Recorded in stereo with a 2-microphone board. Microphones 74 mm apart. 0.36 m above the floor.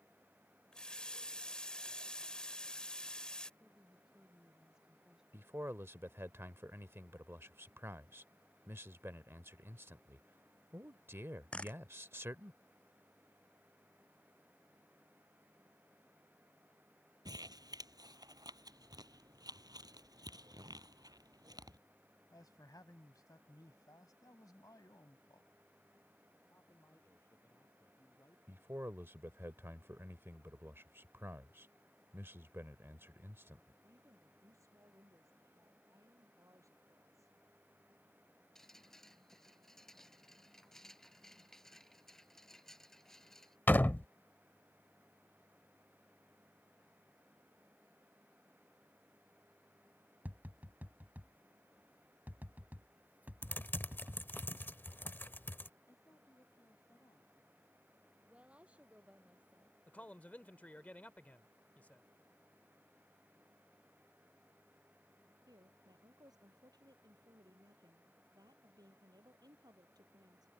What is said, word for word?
Before Elizabeth had time for anything but a blush of surprise, Missus Bennet answered instantly, "Oh dear, yes, certainly." As for having you stuck me fast, that was my own fault. Before Elizabeth had time for anything but a blush of surprise, Missus Bennet answered instantly, "The columns of infantry are getting up again," he said. Here, my uncle's unfortunate infirmity met him, that of being unable in public to pronounce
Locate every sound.
0.7 s a running tap: 10° left (ahead or behind)
3.6 s a woman speaking: 10° right (ahead or behind)
5.3 s a man speaking: 35° right (ahead or behind)
11.5 s a camera shutter: 15° left (ahead or behind)
17.2 s crumpling: 65° right (ahead or behind)
22.3 s a man speaking: 60° left (ahead or behind)
26.5 s a man speaking: 40° left (ahead or behind)
28.5 s a man speaking: 35° right (ahead or behind)
33.8 s a woman speaking: 45° right (ahead or behind)
38.5 s dripping: 5° left (ahead or behind)
43.7 s a door slam: 25° left (ahead or behind)
50.2 s tapping: 25° right (ahead or behind)
53.4 s typing on a keyboard: 30° left (ahead or behind)
55.9 s a woman speaking: 50° left (ahead or behind)
58.2 s a woman speaking: 15° right (ahead or behind)
59.9 s a man speaking: 20° left (ahead or behind)
65.5 s a woman speaking: 65° right (ahead or behind)